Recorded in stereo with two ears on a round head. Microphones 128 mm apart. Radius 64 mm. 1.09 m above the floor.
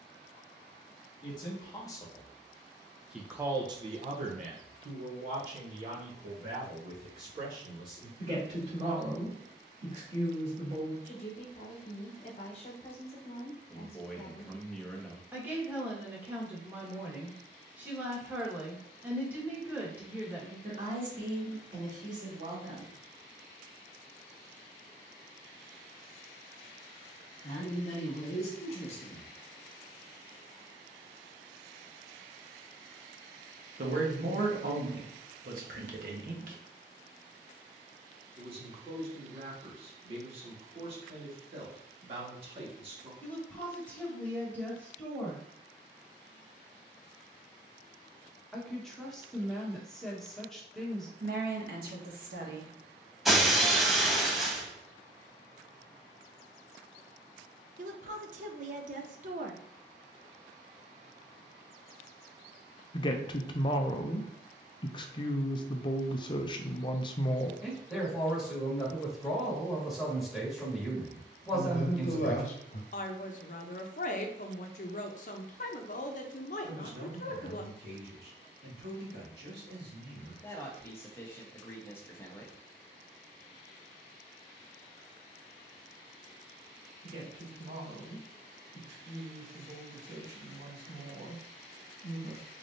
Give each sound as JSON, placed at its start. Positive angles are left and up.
{"t": 1.2, "sound": "a man speaking", "side_deg": 30, "distance_m": 1.5}
{"t": 8.2, "sound": "a woman speaking", "side_deg": -50, "distance_m": 2.0}
{"t": 11.1, "sound": "a woman speaking", "side_deg": 45, "distance_m": 1.0}
{"t": 13.7, "sound": "a man speaking", "side_deg": 5, "distance_m": 1.0}
{"t": 15.3, "sound": "a woman speaking", "side_deg": -15, "distance_m": 1.4}
{"t": 20.6, "sound": "a woman speaking", "side_deg": -60, "distance_m": 1.8}
{"t": 27.4, "sound": "a man speaking", "side_deg": 50, "distance_m": 1.3}
{"t": 33.8, "sound": "a man speaking", "side_deg": -65, "distance_m": 1.2}
{"t": 38.4, "sound": "a man speaking", "side_deg": -40, "distance_m": 1.6}
{"t": 43.2, "sound": "a woman speaking", "side_deg": 15, "distance_m": 1.5}
{"t": 48.5, "sound": "a woman speaking", "side_deg": 0, "distance_m": 1.2}
{"t": 51.2, "sound": "a woman speaking", "side_deg": -70, "distance_m": 1.3}
{"t": 53.2, "sound": "breaking glass", "side_deg": 0, "distance_m": 1.2}
{"t": 57.8, "sound": "a woman speaking", "side_deg": -60, "distance_m": 0.7}
{"t": 62.9, "sound": "a woman speaking", "side_deg": 35, "distance_m": 0.5}
{"t": 67.6, "sound": "a man speaking", "side_deg": 0, "distance_m": 1.5}
{"t": 71.5, "sound": "a man speaking", "side_deg": 55, "distance_m": 0.9}
{"t": 72.9, "sound": "a woman speaking", "side_deg": 55, "distance_m": 0.7}
{"t": 76.6, "sound": "a man speaking", "side_deg": -80, "distance_m": 1.9}
{"t": 80.4, "sound": "a man speaking", "side_deg": 20, "distance_m": 1.0}
{"t": 87.0, "sound": "a woman speaking", "side_deg": -45, "distance_m": 2.0}